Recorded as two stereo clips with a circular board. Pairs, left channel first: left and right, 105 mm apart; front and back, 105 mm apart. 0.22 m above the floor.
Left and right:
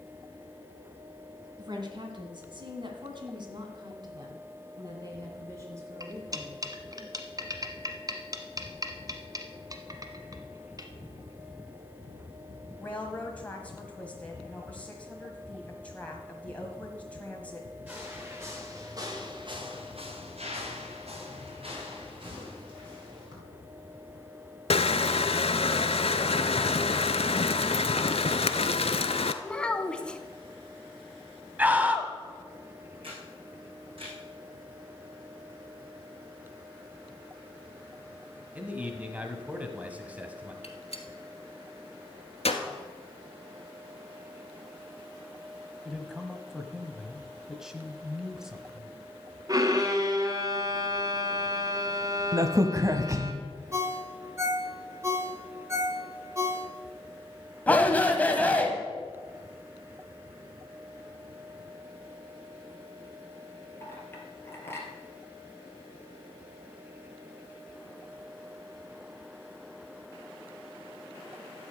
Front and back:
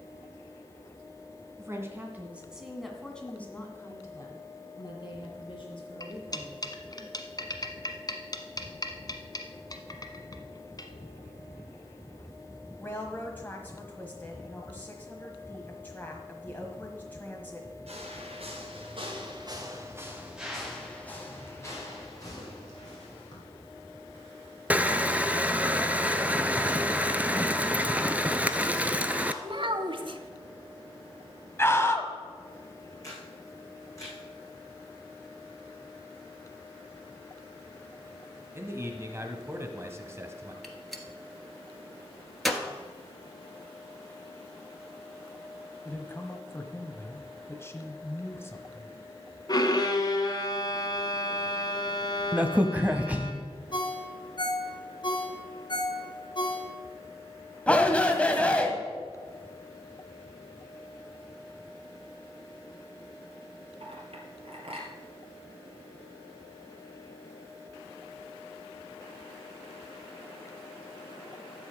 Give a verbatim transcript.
The French captains, seeing that fortune was not kind to them, and that they had provisions for a week only, railroad tracks were twisted, and over six hundred feet of track of the Oakland Transit In the evening, I reported my success to my... It had come up for him then that she knew something. Knuckle crack.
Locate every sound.
1.6 s a woman speaking: 125° right, 2 m; by 7.0 s 25° right, 4 m
6.0 s cutlery clinking: 45° right, 1.0 m
12.8 s a woman speaking: 35° left, 1.3 m
17.9 s footsteps: 165° right, 4 m; by 23.4 s 45° right, 5.5 m
24.7 s crushing: 105° left, 0.6 m
29.4 s a child speaking: 170° left, 0.9 m
31.6 s a scream: 35° right, 1.1 m
33.0 s a camera shutter: 60° right, 5 m
38.5 s a man speaking: 150° right, 1.1 m
40.6 s a gunshot: 90° left, 1.3 m
45.9 s a man speaking: 10° right, 1.0 m
49.5 s a violin: 45° right, 1.2 m
52.3 s a crack: 115° right, 0.8 m
53.7 s a ringtone: 30° right, 1.8 m
57.7 s a shout: 50° left, 1.3 m
63.8 s a clink: 155° left, 2.5 m